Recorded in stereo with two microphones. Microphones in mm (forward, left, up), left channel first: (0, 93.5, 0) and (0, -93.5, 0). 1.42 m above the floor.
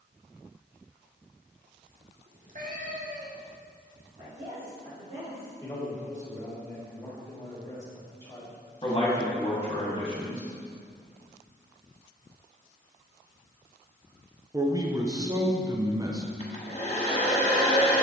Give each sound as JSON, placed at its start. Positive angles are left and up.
{"t": 2.3, "sound": "a cat meowing", "side_deg": -45, "distance_m": 1.4}
{"t": 4.2, "sound": "a woman speaking", "side_deg": -50, "distance_m": 3.0}
{"t": 5.6, "sound": "a man speaking", "side_deg": 15, "distance_m": 2.5}
{"t": 8.8, "sound": "a man speaking", "side_deg": 30, "distance_m": 3.0}
{"t": 14.5, "sound": "a man speaking", "side_deg": -20, "distance_m": 0.7}
{"t": 16.4, "sound": "a hair dryer", "side_deg": 40, "distance_m": 1.8}